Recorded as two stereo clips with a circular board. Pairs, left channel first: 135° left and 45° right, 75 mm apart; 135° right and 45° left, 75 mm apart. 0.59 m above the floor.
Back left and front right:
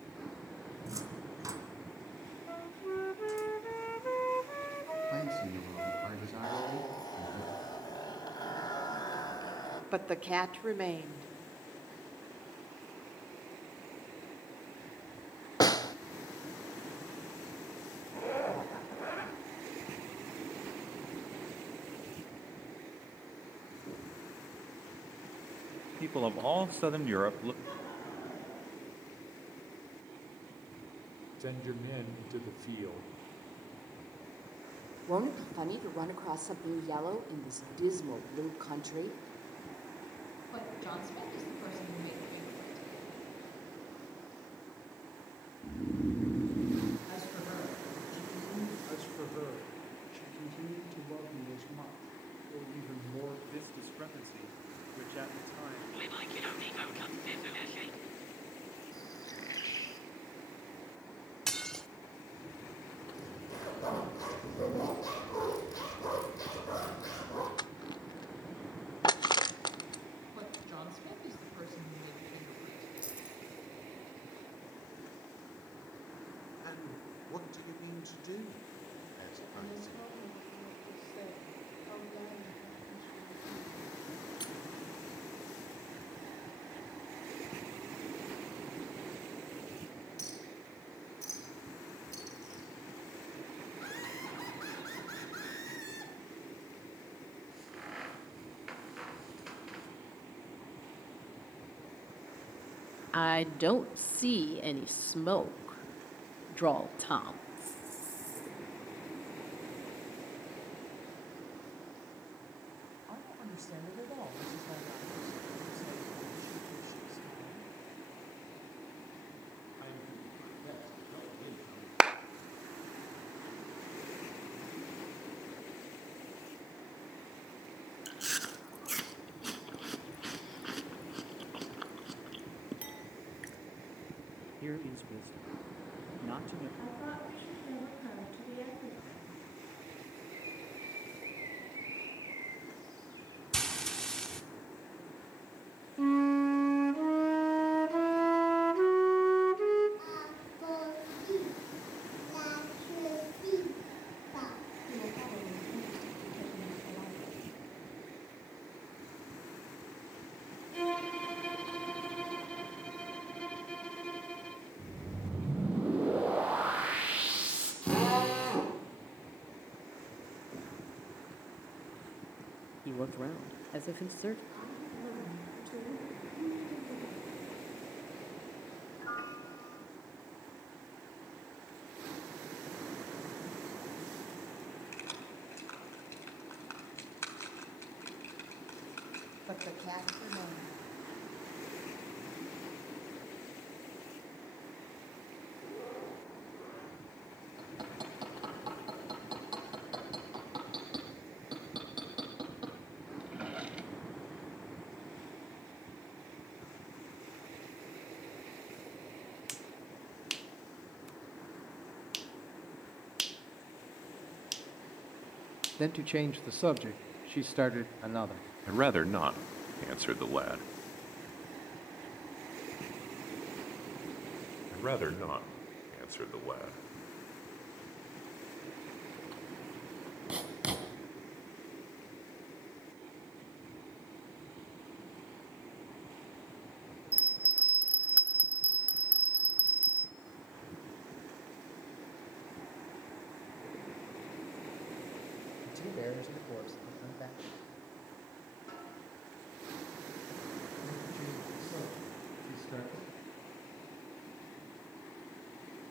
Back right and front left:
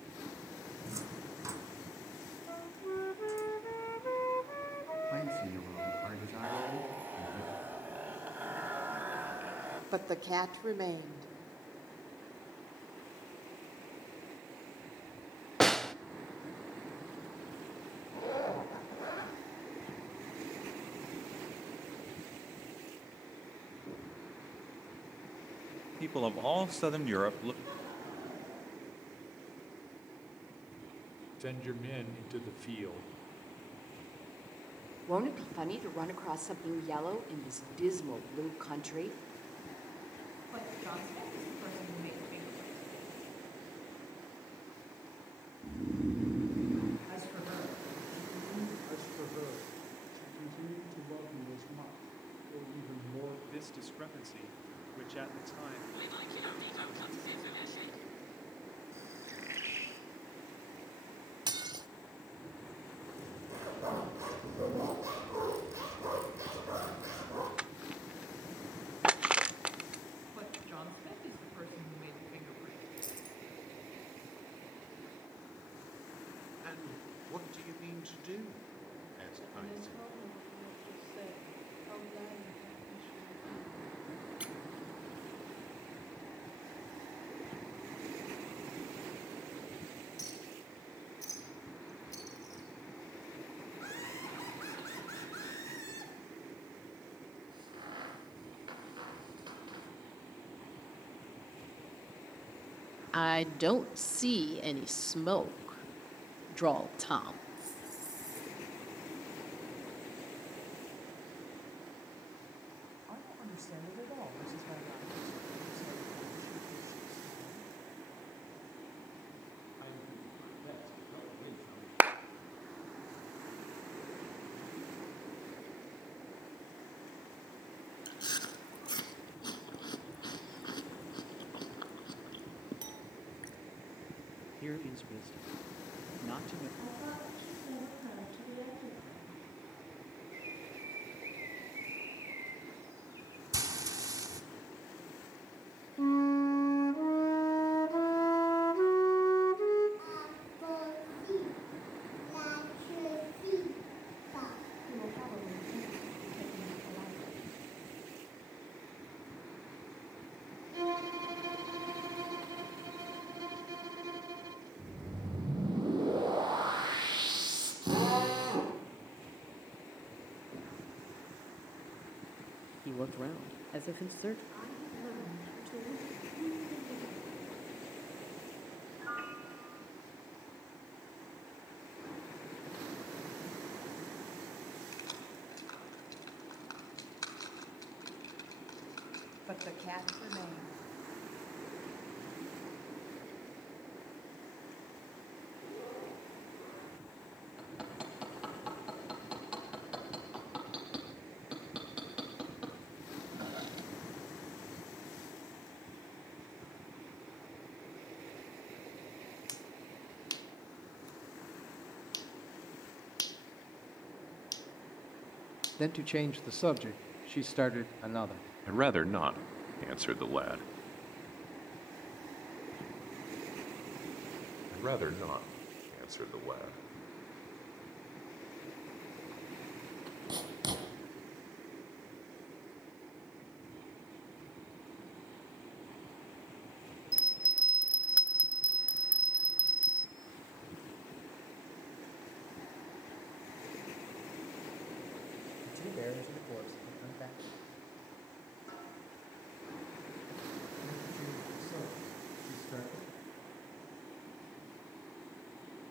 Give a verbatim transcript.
Placing the rope horizontally. But the cat remained. People of all Southern Europe look. Send your men into the field. Won't it be funny to run across a blue yellow in this dismal blue country? But John Smith is the person who made the fingerprint. As for her, she continued, as for her, she continued to love me as much, or even more. This discrepancy, which at the time. To do as I don't see any smoke, drawled Tom. Understand it at all. This is my language. I do my best to help you. Here is wisdom, not to know. He looked round, as if in search. But the cat remained. Then to change the subject, she started another. I'd rather not, answered the lad. I'd rather not, answered the lad. Two bears and a corpse and come back. So, she started.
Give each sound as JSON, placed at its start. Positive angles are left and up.
{"t": 0.8, "sound": "a cupboard door", "azimuth_deg": -5, "distance_m": 3.0}
{"t": 2.5, "sound": "a flute", "azimuth_deg": -170, "distance_m": 0.6}
{"t": 5.1, "sound": "a man speaking", "azimuth_deg": -15, "distance_m": 5.5}
{"t": 6.4, "sound": "a zipper", "azimuth_deg": 110, "distance_m": 2.0}
{"t": 9.9, "sound": "a woman speaking", "azimuth_deg": 25, "distance_m": 1.3}
{"t": 15.6, "sound": "a snare drum", "azimuth_deg": 140, "distance_m": 0.5}
{"t": 18.1, "sound": "a zipper", "azimuth_deg": -170, "distance_m": 2.5}
{"t": 23.9, "sound": "knocking", "azimuth_deg": 155, "distance_m": 9.5}
{"t": 26.0, "sound": "a man speaking", "azimuth_deg": -40, "distance_m": 0.6}
{"t": 27.6, "sound": "laughter", "azimuth_deg": 90, "distance_m": 7.5}
{"t": 31.4, "sound": "a man speaking", "azimuth_deg": -50, "distance_m": 2.0}
{"t": 35.1, "sound": "a woman speaking", "azimuth_deg": -35, "distance_m": 1.7}
{"t": 40.5, "sound": "a woman speaking", "azimuth_deg": 105, "distance_m": 5.0}
{"t": 45.6, "sound": "snoring", "azimuth_deg": 105, "distance_m": 0.5}
{"t": 47.1, "sound": "a man speaking", "azimuth_deg": 95, "distance_m": 6.5}
{"t": 48.9, "sound": "a man speaking", "azimuth_deg": 40, "distance_m": 2.5}
{"t": 53.5, "sound": "a man speaking", "azimuth_deg": -45, "distance_m": 1.2}
{"t": 55.9, "sound": "whispering", "azimuth_deg": -155, "distance_m": 1.6}
{"t": 58.9, "sound": "a bird", "azimuth_deg": 100, "distance_m": 2.0}
{"t": 61.5, "sound": "dishes clattering", "azimuth_deg": 55, "distance_m": 0.6}
{"t": 63.1, "sound": "a zipper", "azimuth_deg": 95, "distance_m": 10.0}
{"t": 67.6, "sound": "crushing", "azimuth_deg": 120, "distance_m": 0.6}
{"t": 70.3, "sound": "a woman speaking", "azimuth_deg": -20, "distance_m": 5.5}
{"t": 73.0, "sound": "a dropped coin", "azimuth_deg": -120, "distance_m": 4.0}
{"t": 76.6, "sound": "a man speaking", "azimuth_deg": 120, "distance_m": 1.6}
{"t": 79.4, "sound": "a woman speaking", "azimuth_deg": 120, "distance_m": 3.0}
{"t": 84.4, "sound": "a squeak", "azimuth_deg": 120, "distance_m": 0.8}
{"t": 90.2, "sound": "a clink", "azimuth_deg": 180, "distance_m": 9.5}
{"t": 93.8, "sound": "laughter", "azimuth_deg": 175, "distance_m": 6.5}
{"t": 97.5, "sound": "a crack", "azimuth_deg": 40, "distance_m": 4.0}
{"t": 103.1, "sound": "a woman speaking", "azimuth_deg": 155, "distance_m": 0.6}
{"t": 107.6, "sound": "keys jangling", "azimuth_deg": 15, "distance_m": 6.0}
{"t": 113.1, "sound": "a woman speaking", "azimuth_deg": 0, "distance_m": 3.5}
{"t": 119.8, "sound": "a man speaking", "azimuth_deg": 175, "distance_m": 5.5}
{"t": 122.0, "sound": "a clap", "azimuth_deg": 20, "distance_m": 0.8}
{"t": 128.1, "sound": "chewing", "azimuth_deg": -130, "distance_m": 1.2}
{"t": 132.8, "sound": "a clink", "azimuth_deg": 25, "distance_m": 3.0}
{"t": 134.6, "sound": "a man speaking", "azimuth_deg": -70, "distance_m": 0.8}
{"t": 136.8, "sound": "a woman speaking", "azimuth_deg": 75, "distance_m": 8.0}
{"t": 140.3, "sound": "a bird", "azimuth_deg": -10, "distance_m": 2.5}
{"t": 143.5, "sound": "frying", "azimuth_deg": 55, "distance_m": 1.9}
{"t": 146.0, "sound": "a flute", "azimuth_deg": -140, "distance_m": 1.3}
{"t": 150.0, "sound": "singing", "azimuth_deg": 170, "distance_m": 5.5}
{"t": 154.9, "sound": "a woman speaking", "azimuth_deg": 115, "distance_m": 4.0}
{"t": 160.7, "sound": "a violin", "azimuth_deg": 60, "distance_m": 0.7}
{"t": 164.8, "sound": "a whoosh", "azimuth_deg": 25, "distance_m": 4.5}
{"t": 167.8, "sound": "a drill", "azimuth_deg": 60, "distance_m": 7.5}
{"t": 170.5, "sound": "knocking", "azimuth_deg": 45, "distance_m": 6.5}
{"t": 172.8, "sound": "a man speaking", "azimuth_deg": 175, "distance_m": 0.7}
{"t": 174.5, "sound": "a woman speaking", "azimuth_deg": -35, "distance_m": 7.0}
{"t": 179.0, "sound": "a piano", "azimuth_deg": 110, "distance_m": 1.0}
{"t": 184.9, "sound": "keys jangling", "azimuth_deg": -170, "distance_m": 3.0}
{"t": 189.5, "sound": "a woman speaking", "azimuth_deg": -20, "distance_m": 3.0}
{"t": 195.6, "sound": "a zipper", "azimuth_deg": -165, "distance_m": 6.5}
{"t": 197.6, "sound": "hammering", "azimuth_deg": -30, "distance_m": 6.0}
{"t": 203.2, "sound": "a drawer", "azimuth_deg": 30, "distance_m": 1.3}
{"t": 209.5, "sound": "a finger snap", "azimuth_deg": -130, "distance_m": 0.8}
{"t": 215.8, "sound": "a man speaking", "azimuth_deg": -80, "distance_m": 0.7}
{"t": 218.7, "sound": "a man speaking", "azimuth_deg": -5, "distance_m": 0.6}
{"t": 224.7, "sound": "a man speaking", "azimuth_deg": 80, "distance_m": 1.9}
{"t": 230.3, "sound": "writing", "azimuth_deg": 30, "distance_m": 3.5}
{"t": 237.1, "sound": "a bell", "azimuth_deg": -10, "distance_m": 0.9}
{"t": 245.7, "sound": "a man speaking", "azimuth_deg": 170, "distance_m": 2.5}
{"t": 247.4, "sound": "a snare drum", "azimuth_deg": 30, "distance_m": 6.0}
{"t": 248.7, "sound": "a snare drum", "azimuth_deg": 175, "distance_m": 6.5}
{"t": 250.8, "sound": "a man speaking", "azimuth_deg": 175, "distance_m": 7.0}
{"t": 252.9, "sound": "a snare drum", "azimuth_deg": 145, "distance_m": 10.0}